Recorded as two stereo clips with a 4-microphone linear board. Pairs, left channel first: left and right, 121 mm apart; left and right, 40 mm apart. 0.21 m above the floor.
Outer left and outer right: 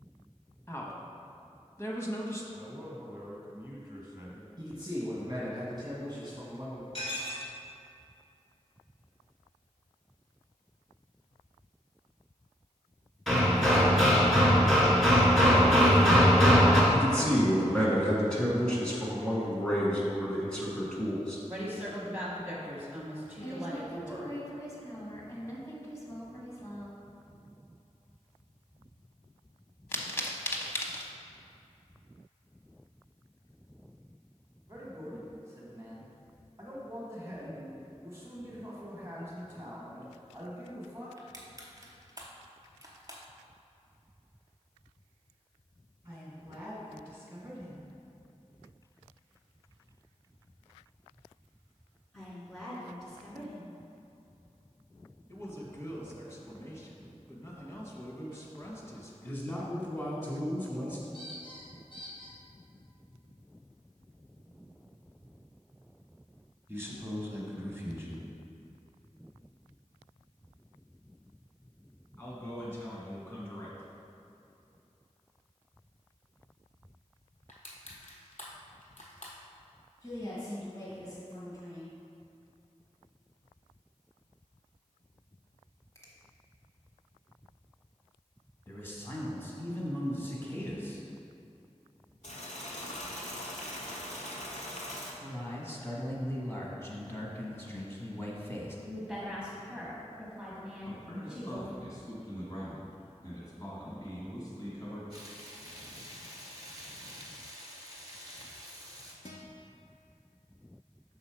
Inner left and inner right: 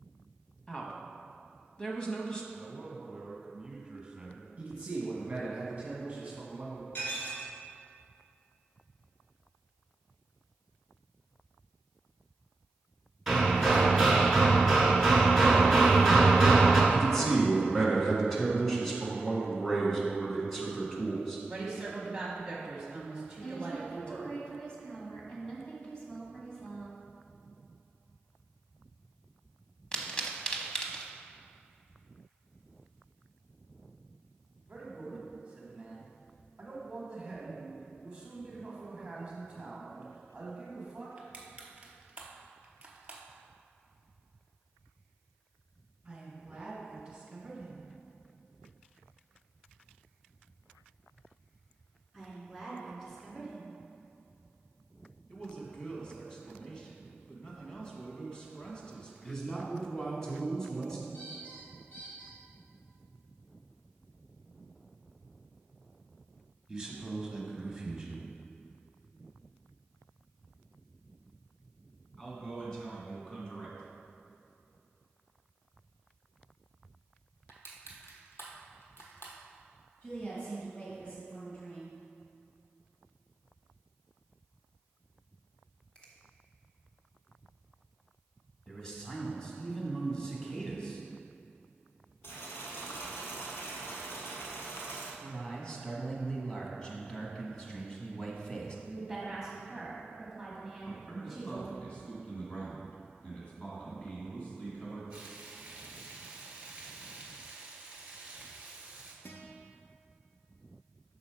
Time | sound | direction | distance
0.7 | a woman speaking | 20° left (ahead or behind) | 1.0 m
2.5 | a man speaking | 15° right (ahead or behind) | 1.6 m
4.6 | a man speaking | 30° right (ahead or behind) | 1.7 m
7.0 | dishes clattering | 50° left (ahead or behind) | 2 m
13.3 | hammering | centre (ahead or behind) | 1.6 m
16.9 | a man speaking | 5° left (ahead or behind) | 1.6 m
21.5 | a woman speaking | 15° right (ahead or behind) | 1.0 m
23.4 | a woman speaking | 25° left (ahead or behind) | 1.5 m
29.9 | a pop | 20° left (ahead or behind) | 0.7 m
34.7 | a man speaking | 25° right (ahead or behind) | 1.1 m
41.2 | crushing | 30° right (ahead or behind) | 0.9 m
46.0 | a woman speaking | 20° right (ahead or behind) | 2.0 m
52.1 | a woman speaking | centre (ahead or behind) | 2.5 m
55.3 | a man speaking | 20° left (ahead or behind) | 1.5 m
59.2 | a man speaking | 15° left (ahead or behind) | 1.2 m
61.1 | a squeak | 45° left (ahead or behind) | 2 m
66.7 | a man speaking | 20° right (ahead or behind) | 1.0 m
72.2 | a man speaking | 15° left (ahead or behind) | 2 m
77.5 | crushing | 85° left | 1.3 m
80.0 | a woman speaking | 30° left (ahead or behind) | 1.8 m
86.0 | a finger snap | 25° left (ahead or behind) | 1.2 m
88.7 | a man speaking | 20° left (ahead or behind) | 1.3 m
92.2 | boiling | 85° left | 1.3 m
95.2 | a man speaking | 20° left (ahead or behind) | 1.2 m
98.8 | a woman speaking | 5° right (ahead or behind) | 1.2 m
100.9 | a man speaking | 30° left (ahead or behind) | 1.8 m
105.1 | frying | 30° right (ahead or behind) | 1.3 m
109.2 | a guitar | 75° left (ahead or behind) | 0.9 m